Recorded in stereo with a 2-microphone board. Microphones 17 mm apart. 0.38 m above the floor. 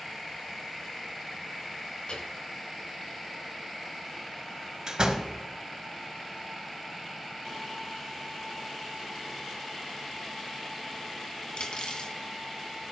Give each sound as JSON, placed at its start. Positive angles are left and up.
{"t": 2.1, "sound": "a piano", "side_deg": 70, "distance_m": 7.0}
{"t": 4.9, "sound": "a door slam", "side_deg": -45, "distance_m": 1.5}
{"t": 11.6, "sound": "cutlery clinking", "side_deg": 70, "distance_m": 2.0}